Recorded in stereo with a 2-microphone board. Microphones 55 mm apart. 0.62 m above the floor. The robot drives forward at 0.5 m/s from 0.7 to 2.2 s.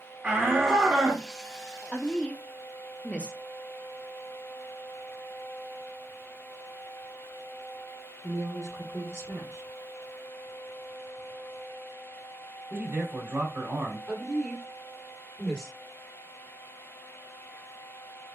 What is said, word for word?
Ah, I believe. Listen. We always quickly dismissed. Please therefore drop her arm. I believe. Listen.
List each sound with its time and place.
0.2 s a shout: 30° right (ahead or behind), 1.0 m; by 1.2 s 25° right (ahead or behind), 1.1 m
1.9 s a woman speaking: 25° left (ahead or behind), 0.6 m; by 3.4 s 20° left (ahead or behind), 0.6 m
8.2 s a woman speaking: 65° right (ahead or behind), 1.4 m
12.7 s a man speaking: 40° right (ahead or behind), 2.5 m
14.1 s a woman speaking: 10° left (ahead or behind), 1.5 m